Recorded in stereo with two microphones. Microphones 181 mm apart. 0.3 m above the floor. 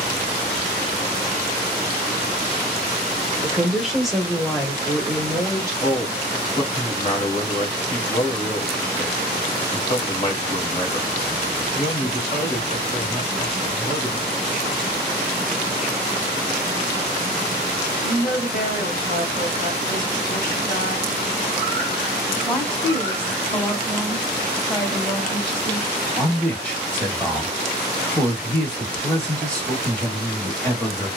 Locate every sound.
3.4 s a woman speaking: centre (ahead or behind), 1.3 m
5.8 s a man speaking: 40° left (ahead or behind), 1.8 m
11.7 s a man speaking: 45° left (ahead or behind), 1.8 m
18.0 s a woman speaking: 50° left (ahead or behind), 1.9 m
22.4 s a woman speaking: 10° left (ahead or behind), 1.3 m
26.2 s a man speaking: 10° left (ahead or behind), 1.0 m